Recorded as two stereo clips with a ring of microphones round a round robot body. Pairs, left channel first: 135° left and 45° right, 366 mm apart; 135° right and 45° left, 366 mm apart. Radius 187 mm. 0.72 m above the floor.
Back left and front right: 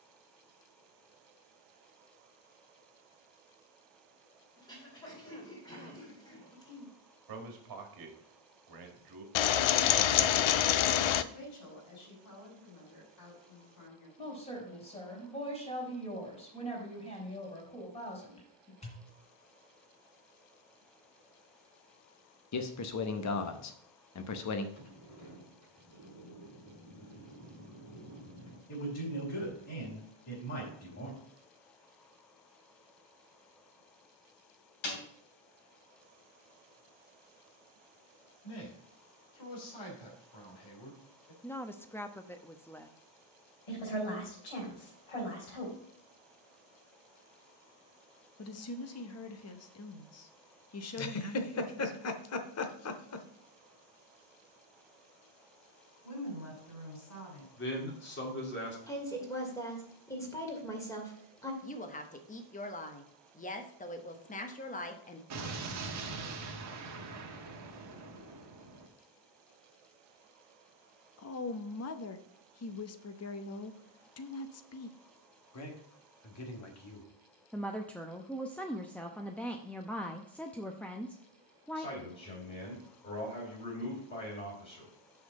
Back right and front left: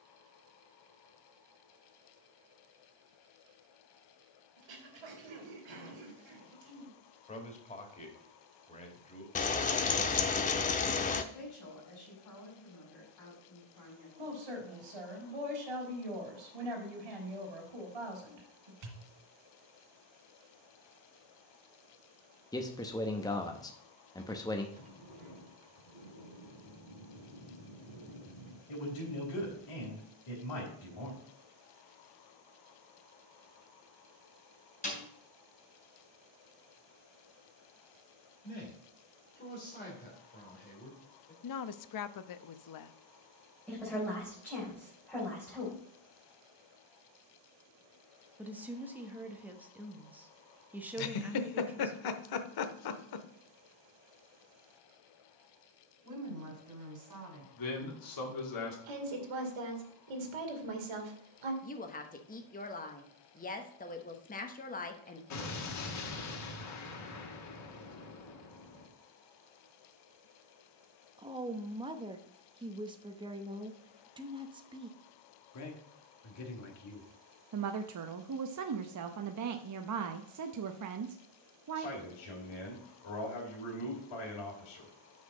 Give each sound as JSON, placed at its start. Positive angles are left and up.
{"t": 4.6, "sound": "throat clearing", "azimuth_deg": 55, "distance_m": 2.5}
{"t": 7.3, "sound": "a man speaking", "azimuth_deg": -65, "distance_m": 1.9}
{"t": 9.3, "sound": "frying", "azimuth_deg": 155, "distance_m": 0.5}
{"t": 11.3, "sound": "a woman speaking", "azimuth_deg": 180, "distance_m": 4.0}
{"t": 14.2, "sound": "a woman speaking", "azimuth_deg": 60, "distance_m": 3.5}
{"t": 18.8, "sound": "a pop", "azimuth_deg": 60, "distance_m": 2.0}
{"t": 22.5, "sound": "a man speaking", "azimuth_deg": 150, "distance_m": 0.8}
{"t": 24.8, "sound": "a sliding door", "azimuth_deg": 115, "distance_m": 4.5}
{"t": 28.7, "sound": "a man speaking", "azimuth_deg": -175, "distance_m": 3.5}
{"t": 34.8, "sound": "a snare drum", "azimuth_deg": 155, "distance_m": 3.5}
{"t": 38.4, "sound": "a man speaking", "azimuth_deg": 160, "distance_m": 2.5}
{"t": 41.4, "sound": "a woman speaking", "azimuth_deg": -140, "distance_m": 0.6}
{"t": 43.7, "sound": "a woman speaking", "azimuth_deg": 135, "distance_m": 3.5}
{"t": 48.4, "sound": "a woman speaking", "azimuth_deg": 130, "distance_m": 1.1}
{"t": 51.0, "sound": "a giggle", "azimuth_deg": -170, "distance_m": 0.8}
{"t": 56.0, "sound": "a woman speaking", "azimuth_deg": 90, "distance_m": 4.0}
{"t": 57.5, "sound": "a man speaking", "azimuth_deg": -165, "distance_m": 2.5}
{"t": 58.9, "sound": "a woman speaking", "azimuth_deg": 55, "distance_m": 2.5}
{"t": 61.6, "sound": "a woman speaking", "azimuth_deg": 180, "distance_m": 1.0}
{"t": 65.3, "sound": "an explosion", "azimuth_deg": -90, "distance_m": 1.4}
{"t": 71.2, "sound": "a woman speaking", "azimuth_deg": 115, "distance_m": 0.8}
{"t": 75.5, "sound": "a man speaking", "azimuth_deg": 180, "distance_m": 1.6}
{"t": 77.5, "sound": "a woman speaking", "azimuth_deg": 50, "distance_m": 0.6}
{"t": 81.8, "sound": "a man speaking", "azimuth_deg": -160, "distance_m": 3.0}